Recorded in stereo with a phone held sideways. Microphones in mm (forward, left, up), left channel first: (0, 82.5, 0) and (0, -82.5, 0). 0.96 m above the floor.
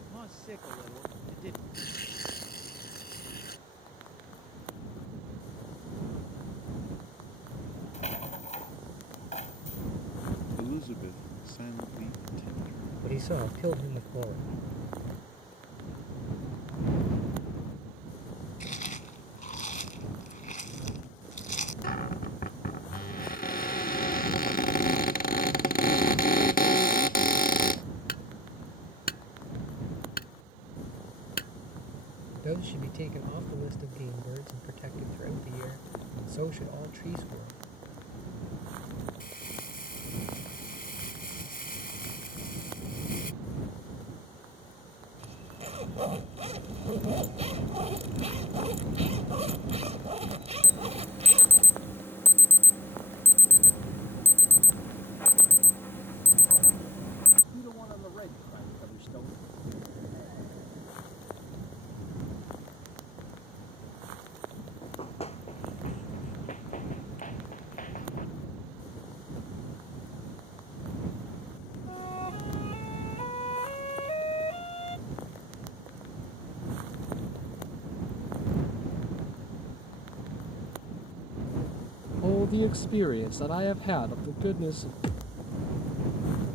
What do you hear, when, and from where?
0.1 s a man speaking: 5° right (ahead or behind)
1.7 s tearing paper: 80° left
7.9 s a rattle: 45° left (ahead or behind)
10.6 s a man speaking: 60° left (ahead or behind)
13.0 s a man speaking: 65° right (ahead or behind)
18.6 s chewing: 55° left (ahead or behind)
21.8 s a cupboard door: 65° left (ahead or behind)
28.1 s a clunk: 75° left (ahead or behind)
32.4 s a man speaking: 65° right (ahead or behind)
39.2 s crumpling: 65° left (ahead or behind)
45.2 s a zipper: 40° right (ahead or behind)
50.6 s an alarm: 15° left (ahead or behind)
57.5 s a man speaking: 35° left (ahead or behind)
59.6 s an explosion: 65° right (ahead or behind)
64.8 s running footsteps: 35° left (ahead or behind); by 68.2 s 55° left (ahead or behind)
71.9 s a flute: 45° left (ahead or behind)
82.2 s a man speaking: 35° left (ahead or behind)
85.0 s a thud: 35° left (ahead or behind)